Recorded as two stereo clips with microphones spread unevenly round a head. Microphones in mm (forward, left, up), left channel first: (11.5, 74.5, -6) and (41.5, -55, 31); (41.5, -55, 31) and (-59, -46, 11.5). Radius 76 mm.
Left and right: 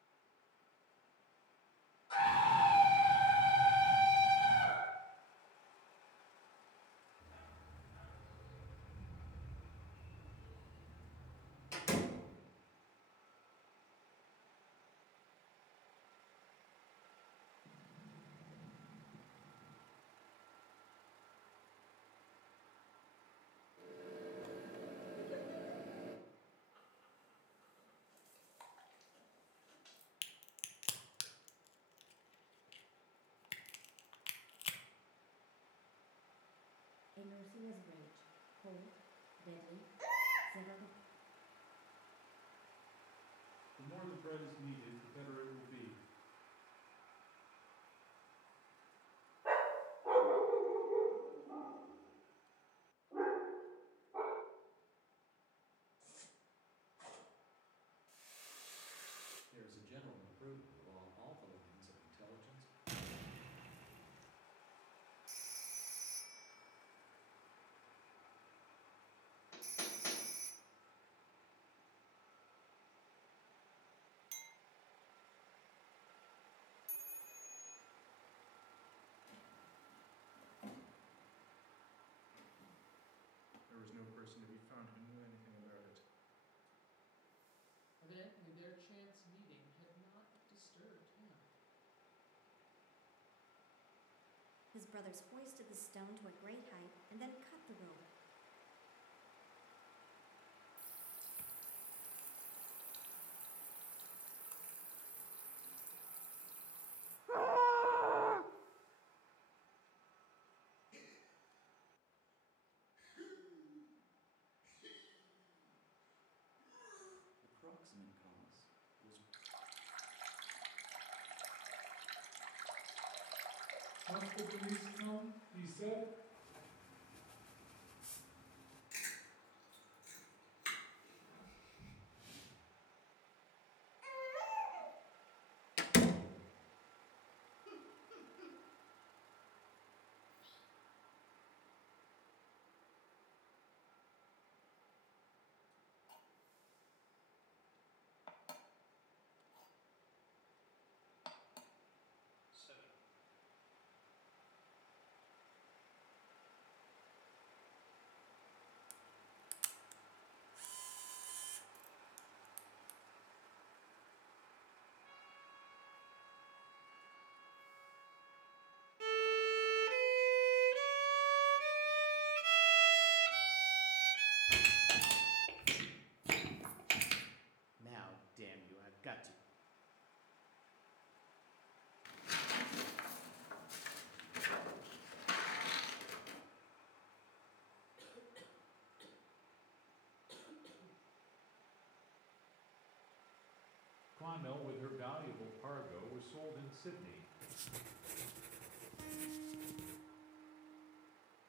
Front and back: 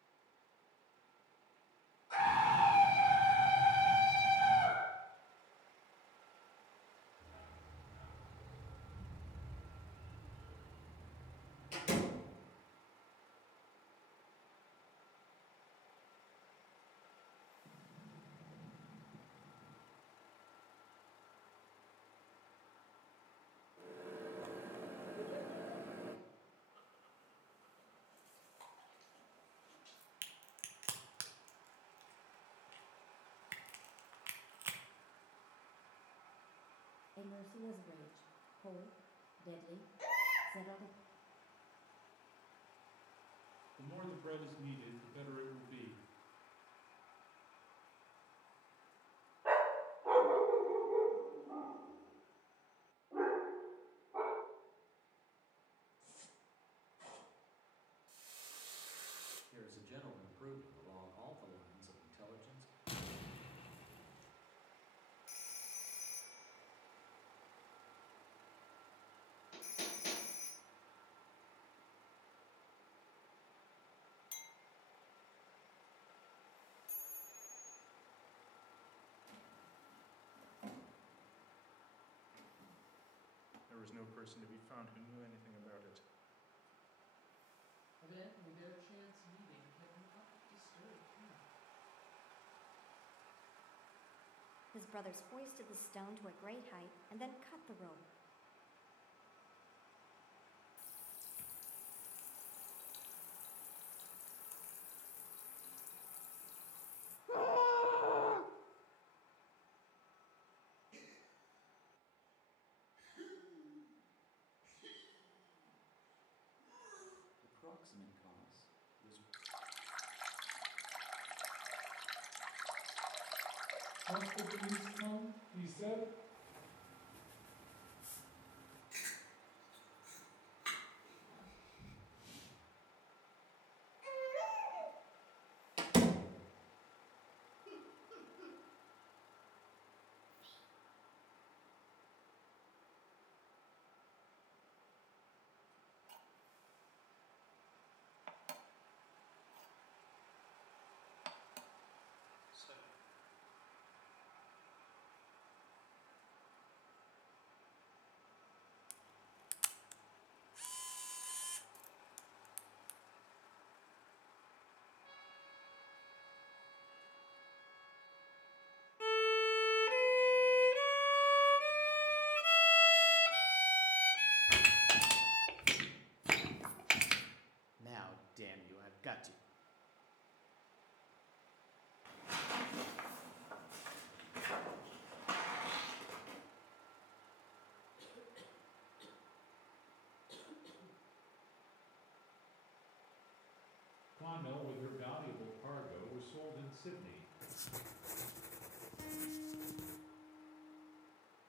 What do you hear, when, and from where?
2.1 s a scream: 55° left, 3.5 m
7.2 s a dog barking: 50° left, 3 m
11.7 s a door slam: 30° left, 3.5 m
17.6 s a sliding door: 140° left, 0.9 m
23.8 s a microwave: 120° right, 1.1 m
25.2 s a giggle: 55° left, 3.5 m
26.8 s breathing: 15° left, 3.5 m
30.2 s a crack: 115° left, 0.6 m
37.2 s a woman speaking: 60° right, 0.8 m
40.0 s a baby crying: 15° right, 2.5 m
43.8 s a man speaking: 170° left, 1.9 m
49.5 s a dog barking: 105° right, 0.8 m
56.0 s a zipper: 35° left, 4 m
58.1 s frying: 155° right, 1.1 m
59.5 s a man speaking: 120° right, 2 m
62.9 s an explosion: 35° right, 0.8 m
65.3 s a phone ringing: 15° right, 1.2 m
69.5 s hammering: 25° left, 3 m
74.3 s a clink: 40° right, 1.1 m
76.9 s a chime: 40° left, 3.5 m
79.3 s a drawer: 155° left, 1.0 m
83.7 s a man speaking: 100° right, 1.3 m
88.0 s a woman speaking: 60° left, 1.6 m
94.7 s a woman speaking: 85° right, 0.9 m
100.8 s a running tap: straight ahead, 0.7 m
107.3 s a scream: 10° left, 0.6 m
110.9 s a gasp: 140° left, 2.0 m
117.4 s a man speaking: 50° right, 1.4 m
119.3 s a running tap: 85° right, 0.6 m
124.1 s a man speaking: 80° left, 4 m
126.3 s writing: 10° right, 0.8 m
128.9 s chewing: 80° left, 3 m
132.0 s a whoosh: 20° left, 3.5 m
134.0 s a baby crying: 25° left, 3.5 m
135.8 s a door slam: 110° left, 0.5 m
137.7 s laughter: 105° left, 3 m
140.3 s whispering: 155° left, 0.6 m
146.1 s cutlery clinking: 170° left, 0.6 m
152.5 s a man speaking: 140° right, 2.5 m
158.9 s a camera shutter: 95° right, 0.5 m
165.0 s a trumpet: 150° right, 3.5 m
169.0 s a violin: 80° right, 0.5 m
174.5 s a pop: 95° right, 0.9 m
177.8 s a man speaking: 160° right, 0.9 m
182.1 s tearing paper: 95° left, 0.8 m
188.0 s a cough: 25° left, 4.5 m
194.2 s a man speaking: 5° left, 1.3 m
197.4 s writing: 65° right, 0.5 m
199.0 s a guitar: 35° right, 2 m